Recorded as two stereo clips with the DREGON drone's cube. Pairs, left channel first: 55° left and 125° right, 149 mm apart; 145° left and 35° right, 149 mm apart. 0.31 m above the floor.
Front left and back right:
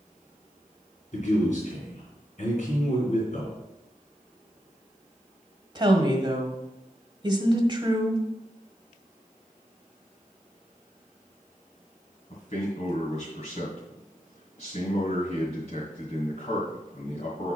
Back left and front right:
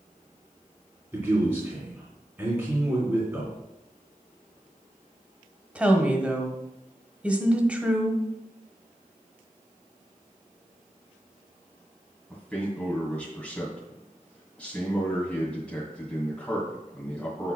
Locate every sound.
1.1 s a man speaking: 40° left, 3 m
5.8 s a woman speaking: 110° right, 1.4 m
12.3 s a man speaking: 65° left, 2 m